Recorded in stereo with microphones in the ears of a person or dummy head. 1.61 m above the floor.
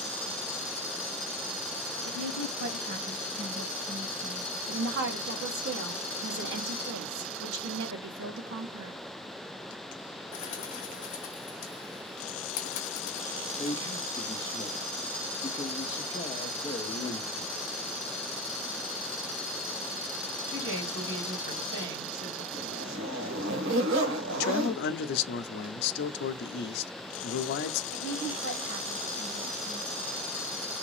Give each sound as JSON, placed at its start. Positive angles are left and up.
{"t": 2.0, "sound": "a woman speaking", "side_deg": -70, "distance_m": 1.7}
{"t": 4.7, "sound": "a woman speaking", "side_deg": -65, "distance_m": 1.2}
{"t": 10.3, "sound": "a bird", "side_deg": 40, "distance_m": 0.7}
{"t": 13.6, "sound": "a man speaking", "side_deg": 25, "distance_m": 0.7}
{"t": 20.5, "sound": "a woman speaking", "side_deg": -60, "distance_m": 2.5}
{"t": 22.5, "sound": "a zipper", "side_deg": -75, "distance_m": 1.6}
{"t": 24.3, "sound": "a man speaking", "side_deg": 65, "distance_m": 0.6}
{"t": 27.9, "sound": "a woman speaking", "side_deg": -75, "distance_m": 2.0}